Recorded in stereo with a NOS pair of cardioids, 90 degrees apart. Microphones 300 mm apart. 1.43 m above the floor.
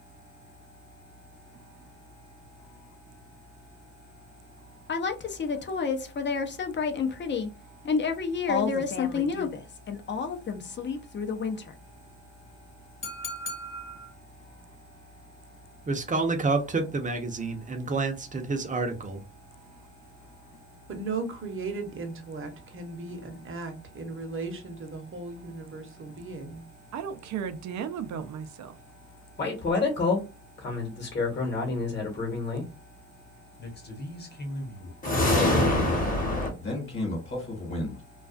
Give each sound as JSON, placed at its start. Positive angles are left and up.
{"t": 4.9, "sound": "a woman speaking", "azimuth_deg": 35, "distance_m": 0.6}
{"t": 8.5, "sound": "a woman speaking", "azimuth_deg": 35, "distance_m": 0.6}
{"t": 13.0, "sound": "a clink", "azimuth_deg": 40, "distance_m": 1.3}
{"t": 15.9, "sound": "a man speaking", "azimuth_deg": -25, "distance_m": 0.7}
{"t": 20.9, "sound": "a woman speaking", "azimuth_deg": -40, "distance_m": 0.9}
{"t": 26.9, "sound": "a woman speaking", "azimuth_deg": -65, "distance_m": 0.5}
{"t": 29.4, "sound": "a man speaking", "azimuth_deg": 35, "distance_m": 1.1}
{"t": 33.6, "sound": "a man speaking", "azimuth_deg": 35, "distance_m": 1.1}
{"t": 35.0, "sound": "a whoosh", "azimuth_deg": 25, "distance_m": 1.0}
{"t": 36.6, "sound": "a man speaking", "azimuth_deg": 45, "distance_m": 1.2}